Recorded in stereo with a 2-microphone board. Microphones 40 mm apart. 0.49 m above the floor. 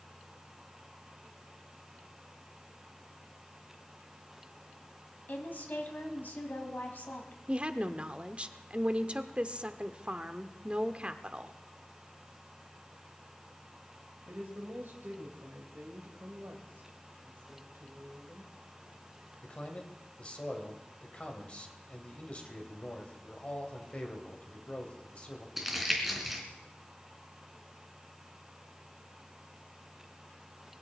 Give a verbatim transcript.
In the stateroom, Pseudo wipes up. He had no knowledge, and when he took this second farm, no capital. It is the most dignified thing to become left, said to the Raven. The climate, the soil, the commerce, and the industry of the north were all unfavorable to the growth of the servant world.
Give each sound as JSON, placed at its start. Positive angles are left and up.
{"t": 5.3, "sound": "a woman speaking", "side_deg": 50, "distance_m": 3.0}
{"t": 7.5, "sound": "a woman speaking", "side_deg": -30, "distance_m": 0.9}
{"t": 14.3, "sound": "a woman speaking", "side_deg": -65, "distance_m": 1.9}
{"t": 19.4, "sound": "a man speaking", "side_deg": 30, "distance_m": 2.5}
{"t": 25.6, "sound": "crumpling", "side_deg": -5, "distance_m": 3.0}